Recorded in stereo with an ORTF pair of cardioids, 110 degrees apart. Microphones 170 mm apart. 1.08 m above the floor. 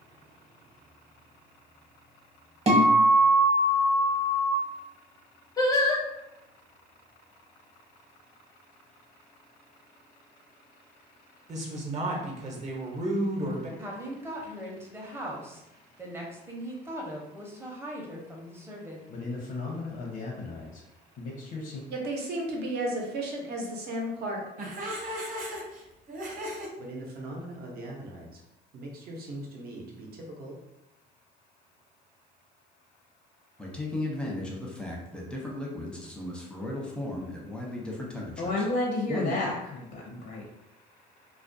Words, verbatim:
This was not because they were rude or... Having got her into the house, the next thing he thought of was to hide her from the servant. But in the phenomena of the Ammonites, mixture seemed... Yet they seem to be as efficient as the Sam Clark. But in the phenomena of the Ammonites, mixture seems to me to be typical... By taking advantage of the fact that different liquids assume a spheroidal form at widely different temperatures. Oh, I'm glad to hear that. I've gotten right.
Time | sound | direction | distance
2.7 | a guitar | 35° right | 0.9 m
5.6 | singing | 20° left | 0.5 m
11.5 | a woman speaking | 40° right | 0.8 m
13.8 | a woman speaking | 15° right | 0.6 m
19.1 | a man speaking | 65° left | 0.6 m
21.9 | a woman speaking | 70° right | 0.7 m
24.6 | laughter | 50° right | 0.9 m
26.8 | a man speaking | 55° right | 0.7 m
33.6 | a man speaking | 5° left | 0.6 m
38.4 | a woman speaking | 60° left | 0.5 m